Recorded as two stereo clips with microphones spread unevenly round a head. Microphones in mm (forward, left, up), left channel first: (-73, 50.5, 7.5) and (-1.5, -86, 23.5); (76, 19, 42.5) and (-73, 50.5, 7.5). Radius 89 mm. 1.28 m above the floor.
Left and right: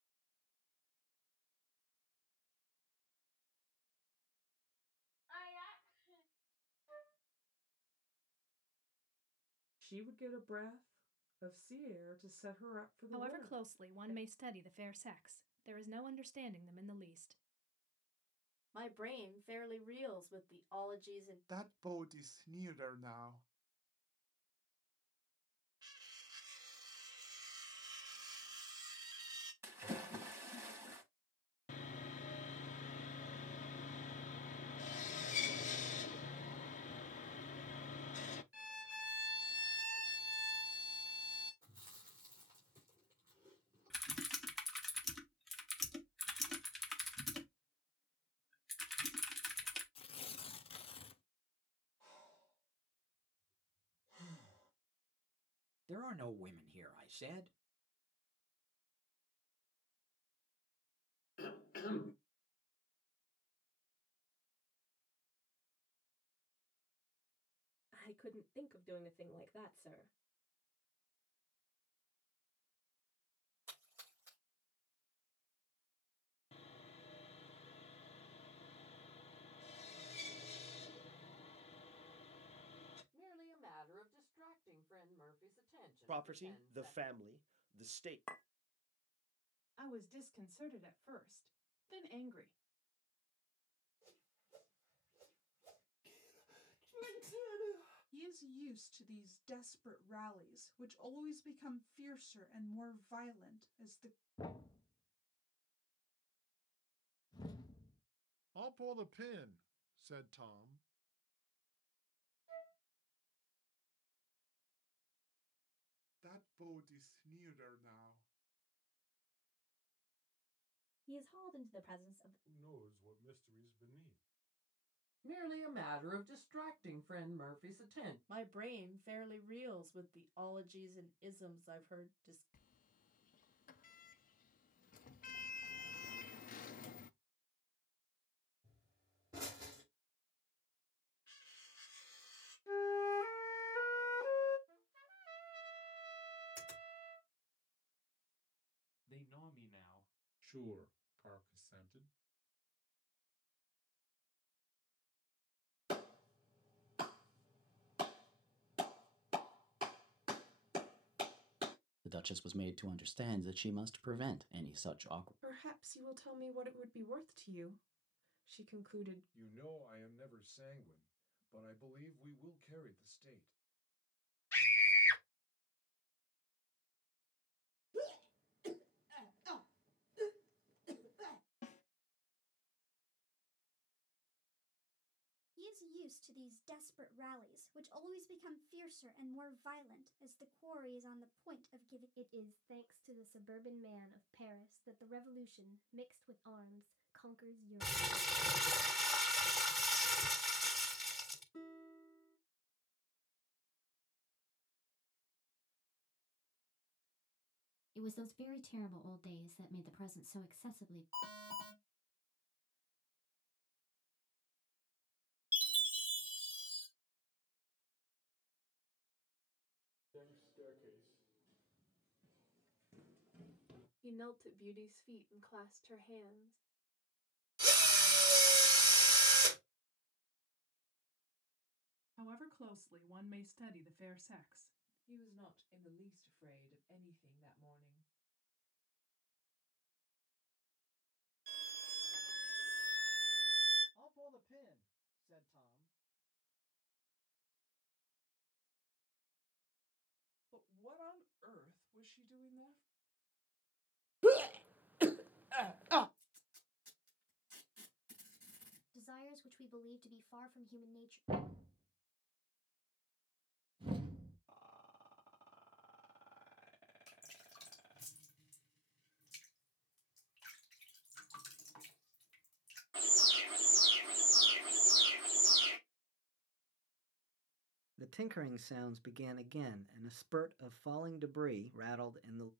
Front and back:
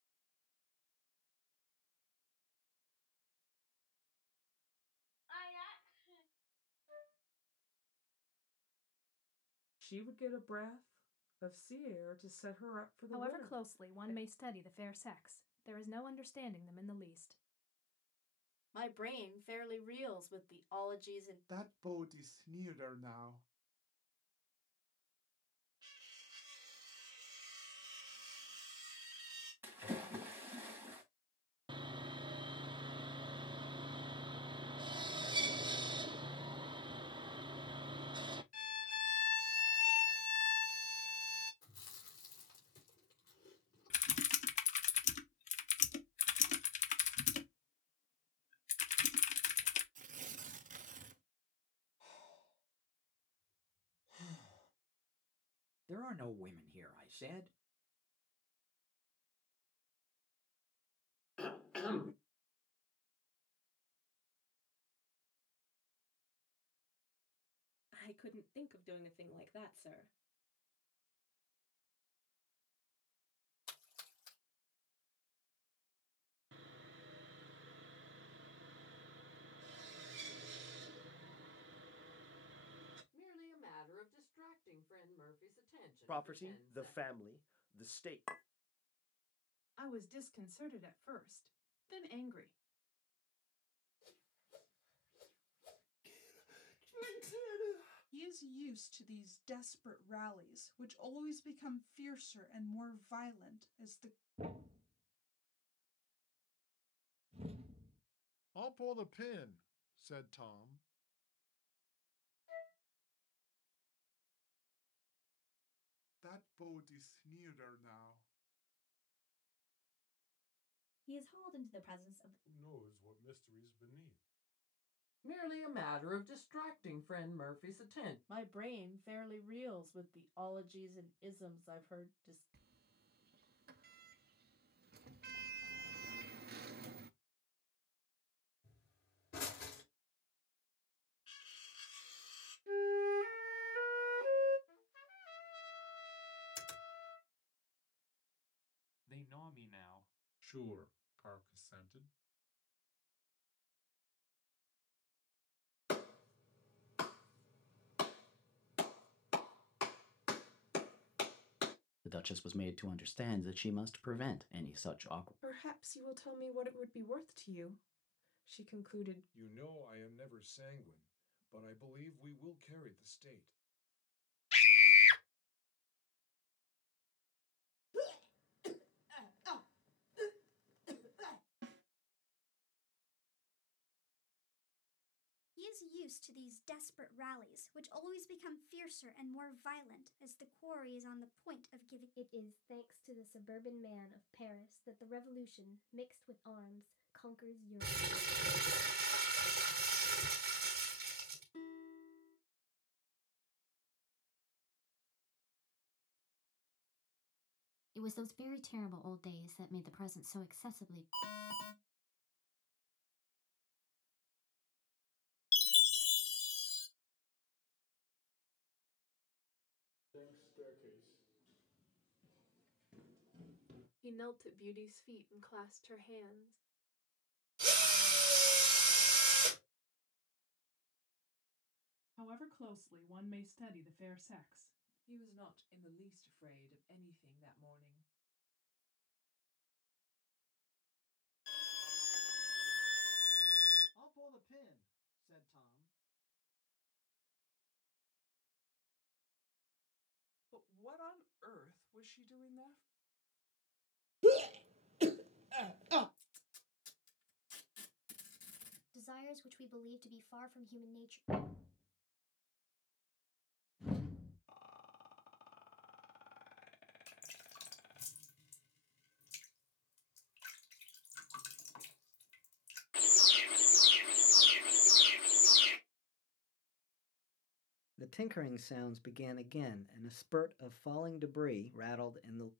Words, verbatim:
She would get a breath of sea air to set her up for the However winter. Closely one may study the fair sex, there is no understanding them in the least. My brain fairly reels with the ologies and... That boat is nearer now. There are no women here, I said. I couldn't think of doing a thing like that, sir. Merely a matter of distracting friend Murphy's attention. Property, the family, the state. I was disconcerted at first, then angry. He is used to these desperate rallies, which always become fiercer and more violent as the... I'll pull the pin, said Tom. That boat is nearer now. He is hauled into the presence of... Who knows what mysteries beneath? Merely a matter of distracting friend Murphy's attention. My brain fairly reels with the ologies and isms I've heard dis... They know me now. Sure, Park assented. The Duchess was made to understand that she must prevent any such awkward... Perhaps you will tell me what it would be worth to you, she concluded. You know I am never sanguine, but I believe we will carry the state. He is used to these desperate rallies, which always become fiercer and more violent as the quarry is on the point of giving. It is thanks to the suburban man of Paris that the revolution, mixed with arms, conquers Europe. It was those very terrible old days that made the present so excessively... Staircase. He knelt at Beauty's feet and clasped her hands. However closely one may study the fair sex, he was not in the least afraid of anything that morning. I'll pull the pin, said Tom. But what on earth was she doing that for? Desires which we believe to be far from human nature. The tinkering sounds began again, and a spurt of falling debris rattled in the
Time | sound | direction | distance
5.3 | a child speaking | 25° left | 4 m
6.9 | a flute | 130° right | 1.7 m
9.8 | a woman speaking | 15° right | 1.0 m
13.1 | a woman speaking | 95° right | 0.8 m
18.7 | a woman speaking | 20° left | 1.8 m
21.5 | a man speaking | 130° right | 1.0 m
25.8 | cutlery clinking | 120° right | 0.9 m
29.6 | a splash | 100° right | 1.2 m
31.7 | sawing | 125° left | 0.6 m
38.5 | a violin | 20° left | 5 m
41.6 | chewing | 15° left | 3.5 m
43.9 | typing on a keyboard | 30° left | 0.7 m
50.0 | tearing paper | 165° left | 0.6 m
52.0 | breathing | 30° left | 3 m
55.9 | a man speaking | 110° right | 1.0 m
61.4 | a cough | 75° left | 0.8 m
67.9 | a woman speaking | 30° left | 4 m
73.7 | a splash | 15° left | 4.5 m
76.5 | sawing | 170° left | 0.9 m
83.1 | a woman speaking | 15° left | 3 m
86.1 | a man speaking | 100° right | 0.6 m
88.3 | a clink | 30° left | 0.5 m
89.8 | a woman speaking | 15° left | 4.5 m
94.0 | a whoosh | 15° left | 5 m
96.0 | a sneeze | 30° left | 3.5 m
98.1 | a woman speaking | 30° left | 2.5 m
104.4 | a thud | 155° left | 0.5 m
108.5 | a man speaking | 45° right | 0.5 m
112.5 | a flute | 5° right | 2.5 m
116.2 | a man speaking | 20° right | 1.1 m
121.1 | a woman speaking | 35° left | 3.5 m
122.5 | a man speaking | 15° left | 3.5 m
125.2 | a woman speaking | 30° right | 1.4 m
128.3 | a woman speaking | 105° right | 1.3 m
132.5 | a sliding door | 150° left | 0.5 m
138.6 | a pop | 10° left | 3 m
141.3 | cutlery clinking | 35° left | 2.5 m
142.7 | a flute | 175° right | 0.9 m
144.7 | a trumpet | straight ahead | 1.6 m
146.6 | a finger snap | 20° left | 4.5 m
149.1 | a man speaking | 50° left | 1.5 m
150.4 | a man speaking | 15° right | 1.7 m
155.9 | a clap | straight ahead | 3.5 m
162.1 | a man speaking | 105° right | 0.6 m
165.4 | a woman speaking | 45° right | 1.2 m
169.3 | a man speaking | 40° left | 1.7 m
174.5 | a scream | 40° left | 1.1 m
177.9 | a shout | 20° right | 1.8 m
181.6 | a snare drum | 165° left | 0.6 m
185.6 | a woman speaking | 10° left | 1.0 m
192.2 | a woman speaking | 50° right | 0.7 m
197.8 | crumpling | 150° right | 1.7 m
201.5 | a guitar | 25° left | 4.5 m
207.9 | a woman speaking | 55° left | 1.5 m
211.1 | an alarm | 15° left | 3.5 m
215.5 | a chime | 15° left | 0.8 m
220.1 | footsteps | 15° left | 4 m
224.0 | a woman speaking | 10° left | 3 m
227.6 | a drill | 125° right | 1.7 m
232.2 | a woman speaking | 115° right | 1.6 m
235.1 | a woman speaking | 25° left | 3.5 m
241.5 | a violin | 20° right | 1.7 m
243.9 | a man speaking | 30° left | 3 m
250.5 | a woman speaking | straight ahead | 2.5 m
254.2 | a shout | 145° right | 0.7 m
256.2 | tape being pulled | 20° left | 4.5 m
258.9 | a woman speaking | 35° left | 2 m
261.3 | a thud | 90° right | 0.7 m
264.5 | a rattle | 15° left | 1.9 m
267.1 | dripping | 25° left | 2.5 m
272.9 | an alarm | 10° left | 2 m
278.0 | a man speaking | 55° right | 0.6 m